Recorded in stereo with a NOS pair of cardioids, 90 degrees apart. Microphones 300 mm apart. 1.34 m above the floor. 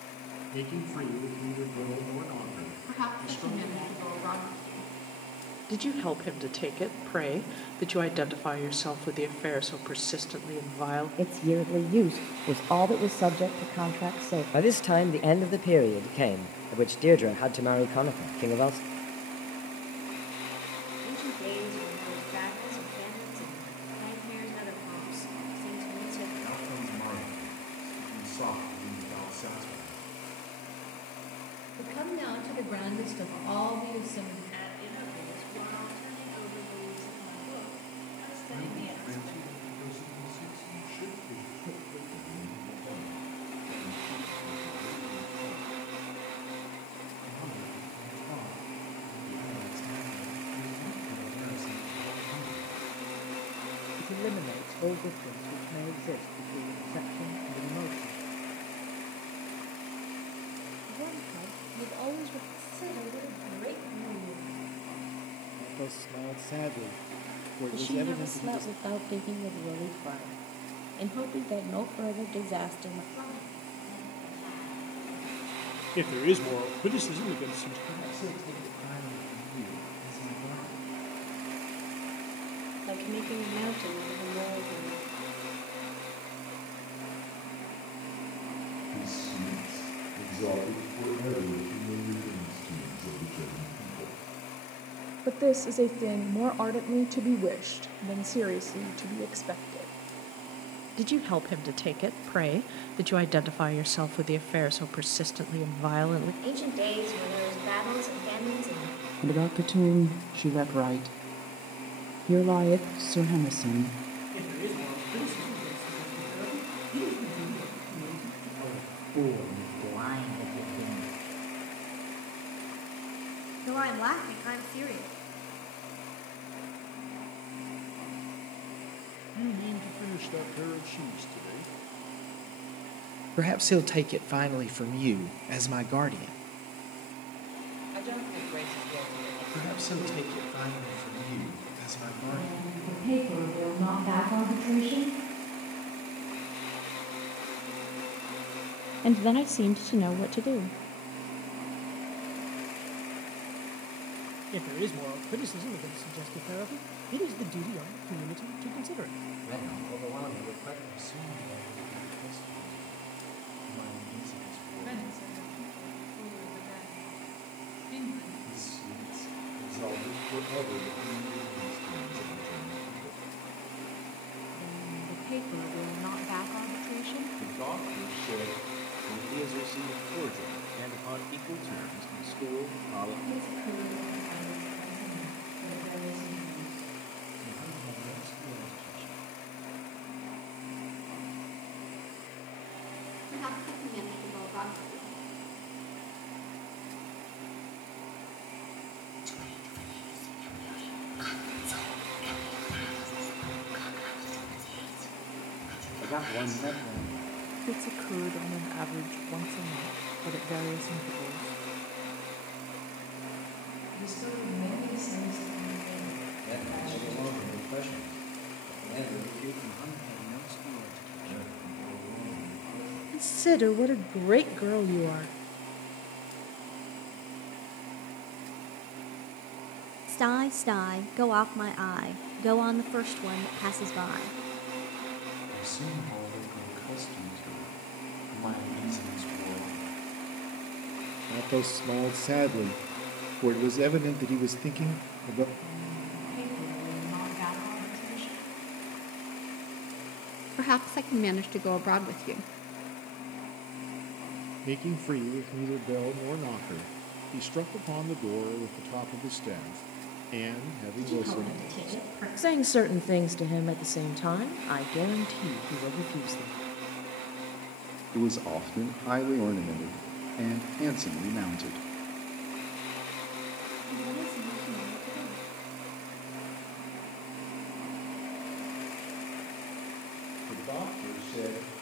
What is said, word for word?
Making free with neither little nor longer. Perhaps the commandment to go around. Did you help him to take it, pray, that you identify yourself with the affair so persistently and vile? Its yearly use was all that was subject to contract's sake. By this time, the end of the period came, at which Deirdre had to marry Connachar, King of Ulster. Ancient days when there was battles and bandits and nightmares and other pomps seemed to me to... Now comes Martin, speaking softly in Alsace. To come now to the grandest of all the assembled at intervals while turning over the leaves of my book, I studied the aspect. It eliminates all difference which may exist between the perception and the emotion. One point you've always considered what a great rule. Athos smiled sadly, for it was she evident never slept without thinking of Willie Frye, and hoping that no further disaster might follow. If there is moral criticism against such perhaps they'll take the crime from you as an example. Like making a mountain of a molehill. His sweets exalted forever familiar instincts of the German people. But this is a thing more ardently to be wished than seriously to be expected. Did you help him to take it, pray, that you identify yourself with the affair so persistently and violently? Ancient days when there was battles and famines and... And about the tomb she let write, "Here lieth Sir Hennison." Blind as it is. Though I'm laughing, I'm serious. You mean to finish that pair of shoes today? Perhaps he'll take it finally from you as my guardian. I don't think Grace is guilty. Perhaps he'll take it finally from you as my guardian. The paper will not back arbitration? And then I seemed to know what to do. If there is moral criticism against suggestive therapy, it is the duty of the community to consider it. Then I'll overwhelm you with questions soon. My easiest friends are the people who are the dead. England. The sweets exalted forever the familiar instincts of the German people. Then the paper will not back arbitration? The doctor said when he has received forgery and upon equal terms in school, college. I got one that one. It's occurred on an average once a month, but at various intervals. We still have many things to communicate. That matches along with no question. Never refute from having no school education. Consider what a great girl you are. Sty, sty, go off my eye. Go on the first one that passes by. I soon, however, grow accustomed to it. My reasons were. Athos smiled sadly, for it was evident that he was thinking about... Perhaps I can manage to go abroad with you. Making free with neither bell nor knocker, he struck upon the door with the top of his staff, and, having listened, saying certain things to him at the same time, I guarantee he will refuse them. It was often highly ornamented and handsomely mounted. The doctor said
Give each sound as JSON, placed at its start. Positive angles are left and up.
{"t": 0.5, "sound": "a man speaking", "azimuth_deg": 60, "distance_m": 4.5}
{"t": 2.9, "sound": "a woman speaking", "azimuth_deg": 60, "distance_m": 5.5}
{"t": 5.7, "sound": "a woman speaking", "azimuth_deg": 5, "distance_m": 1.3}
{"t": 11.2, "sound": "a woman speaking", "azimuth_deg": -5, "distance_m": 0.5}
{"t": 14.5, "sound": "a man speaking", "azimuth_deg": 25, "distance_m": 0.6}
{"t": 21.0, "sound": "a woman speaking", "azimuth_deg": 45, "distance_m": 3.0}
{"t": 26.4, "sound": "a man speaking", "azimuth_deg": 30, "distance_m": 6.5}
{"t": 31.8, "sound": "a woman speaking", "azimuth_deg": 40, "distance_m": 4.5}
{"t": 34.5, "sound": "a woman speaking", "azimuth_deg": 35, "distance_m": 4.5}
{"t": 38.5, "sound": "a man speaking", "azimuth_deg": 50, "distance_m": 7.0}
{"t": 41.6, "sound": "a man speaking", "azimuth_deg": -35, "distance_m": 4.0}
{"t": 47.3, "sound": "a man speaking", "azimuth_deg": 65, "distance_m": 6.0}
{"t": 54.0, "sound": "a man speaking", "azimuth_deg": 40, "distance_m": 0.7}
{"t": 60.9, "sound": "a woman speaking", "azimuth_deg": -35, "distance_m": 1.2}
{"t": 62.5, "sound": "a woman speaking", "azimuth_deg": -35, "distance_m": 5.0}
{"t": 65.6, "sound": "a man speaking", "azimuth_deg": 25, "distance_m": 0.7}
{"t": 67.7, "sound": "a woman speaking", "azimuth_deg": -20, "distance_m": 1.5}
{"t": 73.1, "sound": "a woman speaking", "azimuth_deg": 65, "distance_m": 6.5}
{"t": 76.0, "sound": "a man speaking", "azimuth_deg": 25, "distance_m": 1.1}
{"t": 77.9, "sound": "a man speaking", "azimuth_deg": 35, "distance_m": 2.5}
{"t": 82.9, "sound": "a woman speaking", "azimuth_deg": -30, "distance_m": 2.0}
{"t": 88.9, "sound": "a man speaking", "azimuth_deg": 30, "distance_m": 3.5}
{"t": 95.3, "sound": "a woman speaking", "azimuth_deg": -10, "distance_m": 0.9}
{"t": 101.0, "sound": "a woman speaking", "azimuth_deg": -65, "distance_m": 0.5}
{"t": 106.4, "sound": "a woman speaking", "azimuth_deg": -45, "distance_m": 3.0}
{"t": 109.2, "sound": "a woman speaking", "azimuth_deg": -15, "distance_m": 0.8}
{"t": 114.3, "sound": "a man speaking", "azimuth_deg": -10, "distance_m": 7.5}
{"t": 118.6, "sound": "a man speaking", "azimuth_deg": -65, "distance_m": 1.6}
{"t": 123.7, "sound": "a woman speaking", "azimuth_deg": 60, "distance_m": 1.6}
{"t": 129.3, "sound": "a man speaking", "azimuth_deg": 60, "distance_m": 1.0}
{"t": 133.4, "sound": "a man speaking", "azimuth_deg": -30, "distance_m": 0.7}
{"t": 137.9, "sound": "a woman speaking", "azimuth_deg": -25, "distance_m": 2.5}
{"t": 139.5, "sound": "a man speaking", "azimuth_deg": 45, "distance_m": 3.5}
{"t": 142.3, "sound": "a woman speaking", "azimuth_deg": -25, "distance_m": 6.0}
{"t": 149.0, "sound": "a woman speaking", "azimuth_deg": 20, "distance_m": 0.7}
{"t": 154.5, "sound": "a man speaking", "azimuth_deg": -15, "distance_m": 0.7}
{"t": 159.4, "sound": "a man speaking", "azimuth_deg": 5, "distance_m": 4.0}
{"t": 160.8, "sound": "a man speaking", "azimuth_deg": -50, "distance_m": 3.0}
{"t": 164.8, "sound": "a woman speaking", "azimuth_deg": 0, "distance_m": 7.0}
{"t": 168.4, "sound": "a man speaking", "azimuth_deg": -15, "distance_m": 3.5}
{"t": 174.5, "sound": "a woman speaking", "azimuth_deg": 60, "distance_m": 1.0}
{"t": 177.4, "sound": "a man speaking", "azimuth_deg": 5, "distance_m": 5.5}
{"t": 179.3, "sound": "a man speaking", "azimuth_deg": -15, "distance_m": 1.6}
{"t": 183.2, "sound": "a woman speaking", "azimuth_deg": -60, "distance_m": 7.0}
{"t": 187.4, "sound": "a man speaking", "azimuth_deg": -25, "distance_m": 5.0}
{"t": 193.3, "sound": "a woman speaking", "azimuth_deg": 0, "distance_m": 10.0}
{"t": 199.3, "sound": "whispering", "azimuth_deg": 0, "distance_m": 7.0}
{"t": 206.0, "sound": "a man speaking", "azimuth_deg": 10, "distance_m": 1.4}
{"t": 207.7, "sound": "a woman speaking", "azimuth_deg": -5, "distance_m": 0.6}
{"t": 213.9, "sound": "a woman speaking", "azimuth_deg": 65, "distance_m": 5.5}
{"t": 216.4, "sound": "a man speaking", "azimuth_deg": 30, "distance_m": 7.0}
{"t": 219.6, "sound": "a man speaking", "azimuth_deg": 60, "distance_m": 1.5}
{"t": 221.2, "sound": "a man speaking", "azimuth_deg": -65, "distance_m": 5.0}
{"t": 223.1, "sound": "a woman speaking", "azimuth_deg": 40, "distance_m": 0.6}
{"t": 230.1, "sound": "a woman speaking", "azimuth_deg": -55, "distance_m": 0.5}
{"t": 235.5, "sound": "a man speaking", "azimuth_deg": 65, "distance_m": 3.0}
{"t": 241.3, "sound": "a man speaking", "azimuth_deg": -30, "distance_m": 1.0}
{"t": 245.6, "sound": "a woman speaking", "azimuth_deg": 60, "distance_m": 4.0}
{"t": 250.6, "sound": "a woman speaking", "azimuth_deg": 30, "distance_m": 0.7}
{"t": 254.6, "sound": "a man speaking", "azimuth_deg": -30, "distance_m": 0.5}
{"t": 261.0, "sound": "a woman speaking", "azimuth_deg": -55, "distance_m": 5.0}
{"t": 262.4, "sound": "a woman speaking", "azimuth_deg": 40, "distance_m": 0.8}
{"t": 268.1, "sound": "a man speaking", "azimuth_deg": -5, "distance_m": 1.5}
{"t": 273.9, "sound": "a woman speaking", "azimuth_deg": -20, "distance_m": 6.5}
{"t": 280.5, "sound": "a man speaking", "azimuth_deg": 20, "distance_m": 4.5}